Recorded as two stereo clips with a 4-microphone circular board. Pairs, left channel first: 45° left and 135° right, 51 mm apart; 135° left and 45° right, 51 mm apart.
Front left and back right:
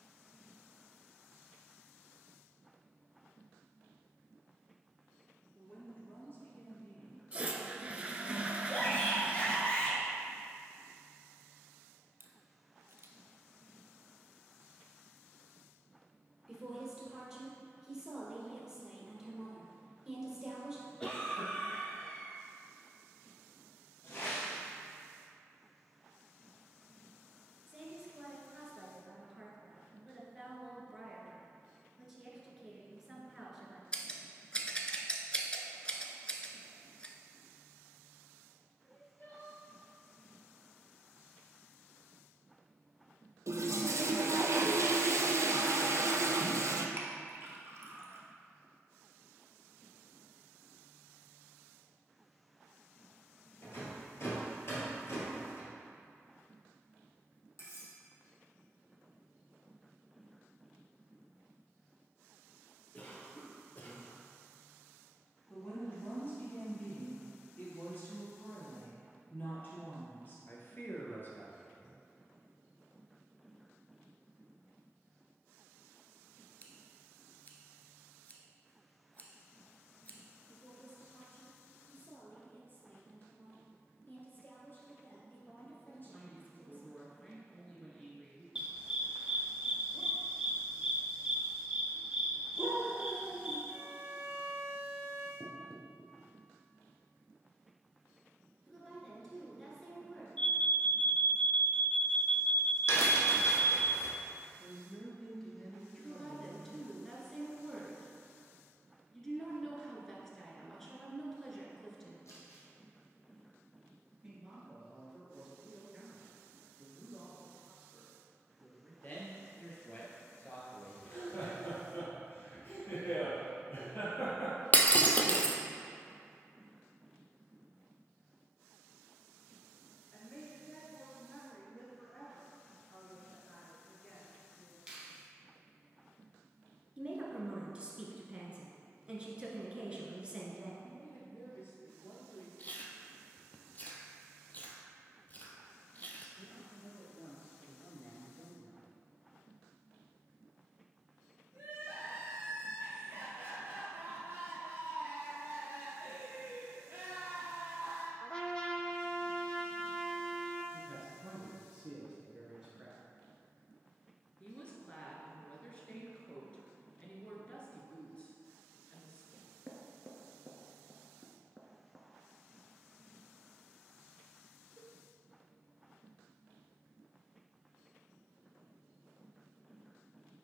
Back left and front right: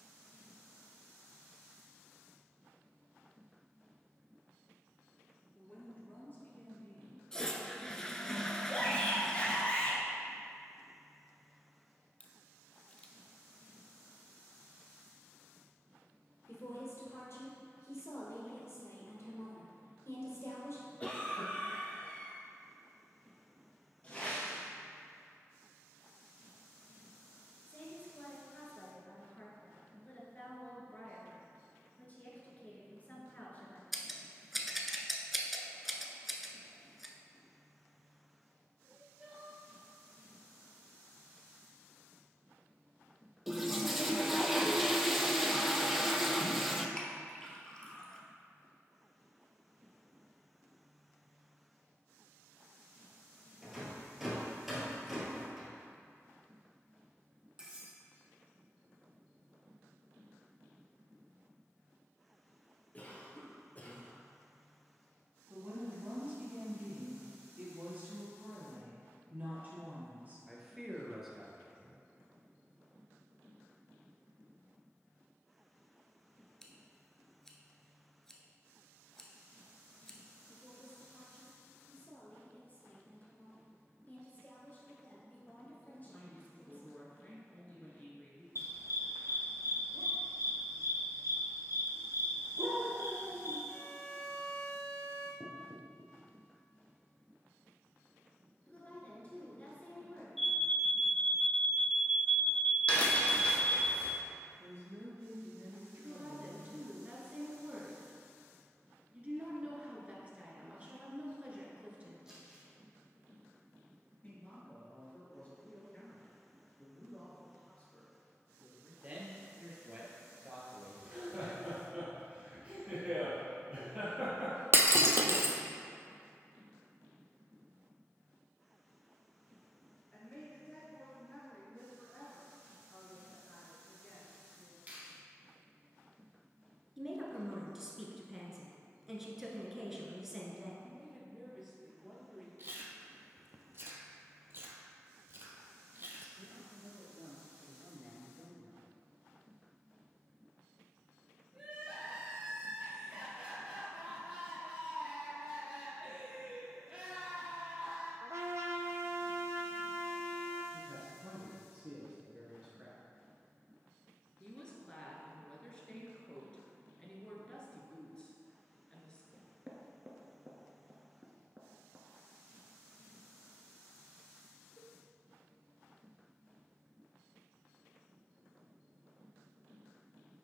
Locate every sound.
5.5 s a woman speaking: 90° left, 1.5 m; by 8.3 s 95° left, 3 m
7.3 s a toilet flushing: 160° right, 0.6 m
8.7 s a shout: 90° left, 1.5 m
12.2 s a camera shutter: 160° right, 0.7 m
16.5 s a woman speaking: 145° left, 2 m
21.0 s a cough: 100° left, 1.6 m
24.0 s a whoosh: 75° left, 2.5 m
27.7 s a woman speaking: 150° left, 1.5 m
33.9 s scissors: 40° left, 0.6 m
38.8 s crying: 15° left, 2 m
43.5 s a toilet flushing: 130° right, 0.6 m
47.0 s a clink: 150° right, 1.1 m
53.6 s a rattle: 40° left, 2 m
57.6 s cutlery clinking: 30° left, 1.7 m
62.9 s a cough: 85° left, 1.6 m
65.5 s a woman speaking: straight ahead, 2 m
70.5 s a man speaking: 35° left, 1.4 m
76.6 s scissors: 65° left, 0.8 m
80.5 s a woman speaking: 85° left, 1.9 m
85.9 s a woman speaking: 110° left, 1.4 m
88.5 s a dog barking: 65° right, 1.4 m
93.7 s a violin: 170° right, 0.9 m
95.4 s knocking: 10° right, 1.2 m
98.7 s a woman speaking: 120° left, 1.7 m
100.4 s an alarm: 50° left, 0.8 m
102.9 s a crack: 70° left, 1.5 m
104.6 s a woman speaking: 25° right, 1.9 m
106.0 s a woman speaking: 30° right, 1.3 m
112.2 s crumpling: 35° left, 2 m
114.2 s a man speaking: 160° left, 2.0 m
119.0 s a man speaking: 5° left, 1.7 m
121.0 s laughter: 15° left, 1.8 m
124.7 s breaking glass: 10° right, 0.7 m
130.1 s a woman speaking: 100° left, 1.4 m
134.9 s a finger snap: 70° right, 1.1 m
137.0 s a woman speaking: 115° right, 1.2 m
140.8 s a woman speaking: 40° left, 1.8 m
142.6 s chewing: 5° right, 0.7 m
146.4 s a man speaking: 30° left, 1.5 m
151.5 s crying: 100° right, 1.9 m
158.2 s a trumpet: 25° right, 0.7 m
160.7 s a man speaking: 80° right, 1.3 m
164.4 s a woman speaking: 80° left, 1.3 m
169.3 s knocking: 20° right, 1.0 m
174.8 s a cowbell: 155° left, 2 m